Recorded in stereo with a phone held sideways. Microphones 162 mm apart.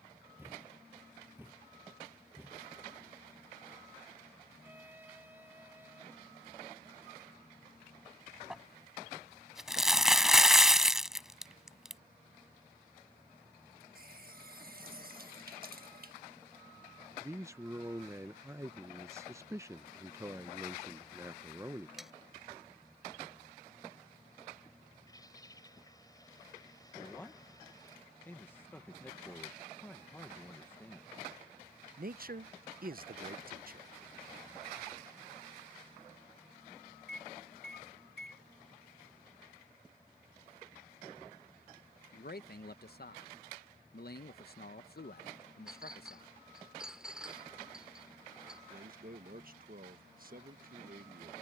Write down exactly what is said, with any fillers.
These were all men idling with suspicion until I mentioned macaroni. What? Amos stuck his head forward. Quite hard to understand. Nature is the great teacher. The great thing leapt aside, Maling with a snarl flew at him and was struck aside. Wednesday, March twelfth, seventeen eighty-eight.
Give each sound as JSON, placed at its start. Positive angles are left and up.
{"t": 0.4, "sound": "a thud", "side_deg": -15}
{"t": 4.6, "sound": "a violin", "side_deg": -10}
{"t": 8.5, "sound": "crumpling", "side_deg": -5}
{"t": 13.9, "sound": "a running tap", "side_deg": -65}
{"t": 17.2, "sound": "a man speaking", "side_deg": -15}
{"t": 22.0, "sound": "sawing", "side_deg": 0}
{"t": 25.1, "sound": "a bird", "side_deg": 25}
{"t": 27.0, "sound": "a man speaking", "side_deg": 15}
{"t": 32.0, "sound": "a man speaking", "side_deg": -65}
{"t": 37.1, "sound": "a microwave", "side_deg": -85}
{"t": 42.1, "sound": "a man speaking", "side_deg": 70}
{"t": 45.7, "sound": "a clink", "side_deg": -5}
{"t": 48.7, "sound": "a man speaking", "side_deg": -60}